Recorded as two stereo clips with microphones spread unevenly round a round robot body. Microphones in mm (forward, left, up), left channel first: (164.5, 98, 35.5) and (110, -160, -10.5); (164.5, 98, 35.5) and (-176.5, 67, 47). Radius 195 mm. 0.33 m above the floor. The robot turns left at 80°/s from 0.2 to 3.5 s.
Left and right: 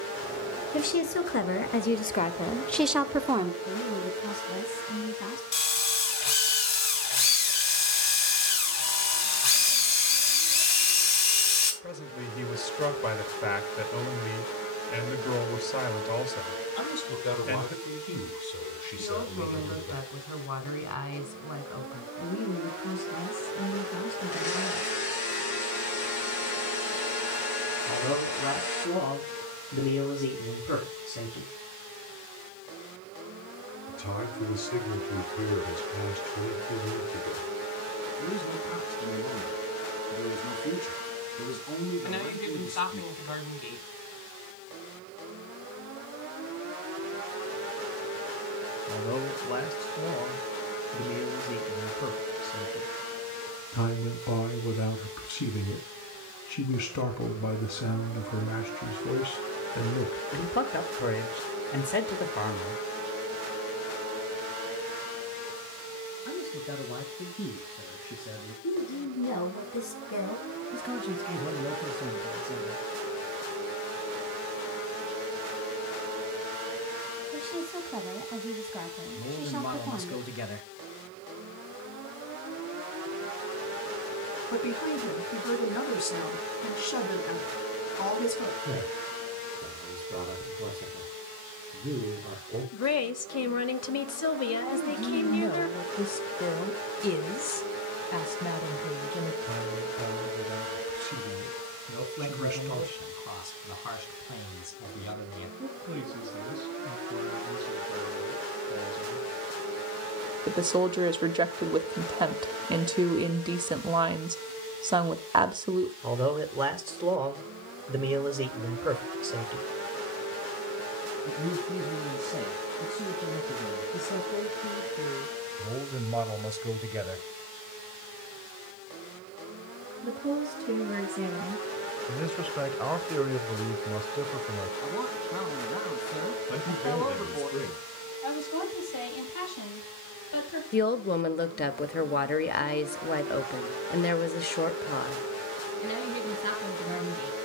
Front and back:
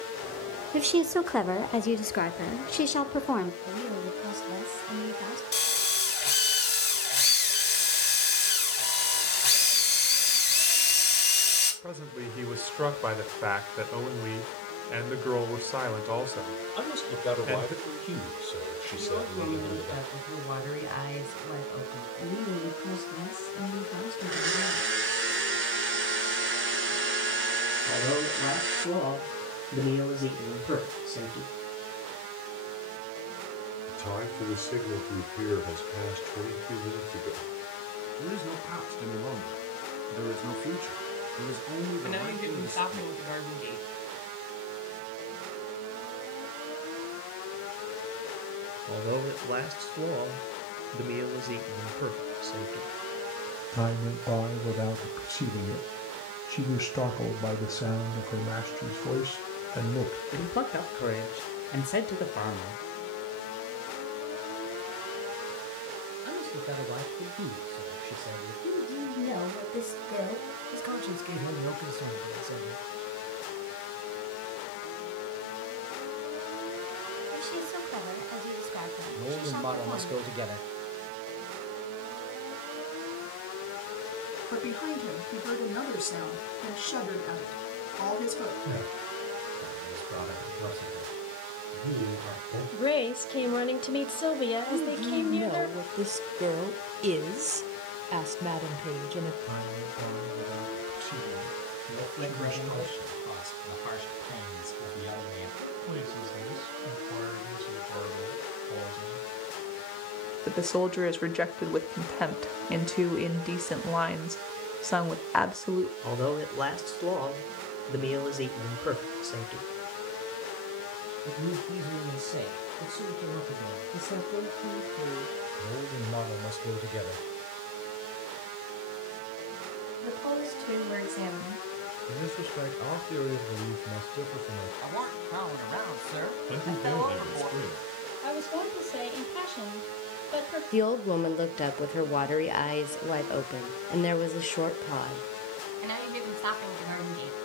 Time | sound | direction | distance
0.7 | a woman speaking | 140° left | 1.1 m
3.6 | a woman speaking | 115° left | 3 m
5.5 | a drill | 65° left | 3 m
11.8 | a man speaking | 105° left | 1.5 m
16.8 | a man speaking | 75° left | 8.5 m
19.0 | a woman speaking | 60° left | 3.5 m
22.2 | a woman speaking | 50° left | 5 m
24.2 | a blender | 125° left | 1.6 m
27.9 | a man speaking | 80° left | 4.5 m
33.9 | a man speaking | 90° left | 7.5 m
38.2 | a man speaking | 100° left | 3.5 m
42.0 | a woman speaking | 70° left | 3 m
48.9 | a man speaking | 135° left | 1.0 m
53.7 | a man speaking | 85° left | 1.8 m
60.3 | a man speaking | 40° left | 1.1 m
66.2 | a man speaking | 135° left | 1.5 m
68.6 | a woman speaking | 65° left | 7 m
70.7 | a man speaking | 175° left | 1.7 m
77.3 | a woman speaking | 170° left | 2 m
79.2 | a man speaking | 110° left | 1.3 m
84.5 | a woman speaking | 60° left | 3.5 m
88.7 | a man speaking | 175° right | 4.5 m
92.7 | a woman speaking | 75° left | 1.8 m
94.7 | a woman speaking | 125° left | 1.1 m
99.4 | a man speaking | 130° right | 1.6 m
101.9 | a man speaking | 60° left | 5 m
105.6 | a man speaking | 165° right | 4 m
110.5 | a woman speaking | 75° right | 0.9 m
116.0 | a man speaking | 80° right | 1.5 m
121.2 | a man speaking | 155° left | 2 m
123.9 | a woman speaking | 55° left | 8 m
125.6 | a man speaking | 45° right | 1.4 m
130.0 | a woman speaking | 165° right | 3 m
132.1 | a man speaking | 30° right | 1.2 m
134.8 | a man speaking | 165° left | 2 m
136.5 | a man speaking | 115° left | 2.5 m
138.2 | a woman speaking | 75° left | 8.5 m
140.7 | a woman speaking | 45° left | 0.9 m
145.8 | a woman speaking | 150° left | 3 m